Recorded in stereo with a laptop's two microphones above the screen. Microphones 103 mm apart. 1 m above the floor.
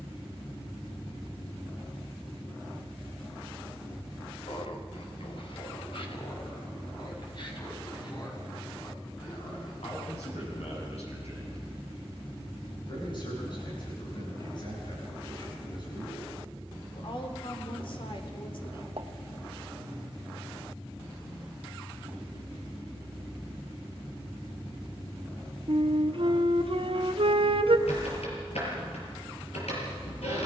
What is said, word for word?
I'll consider the matter, Mister Jane. Very circumstances within the exact application is real. All upon one side towards the other.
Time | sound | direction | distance
4.5 | laughter | 65° left (ahead or behind) | 3 m
9.8 | a man speaking | 85° left | 9 m
12.9 | a man speaking | 50° left (ahead or behind) | 9 m
16.9 | a woman speaking | 55° left (ahead or behind) | 3.5 m
19.0 | a pop | 60° right (ahead or behind) | 1.3 m
25.7 | a flute | 60° right (ahead or behind) | 0.9 m
27.9 | a squeak | 85° left | 6.5 m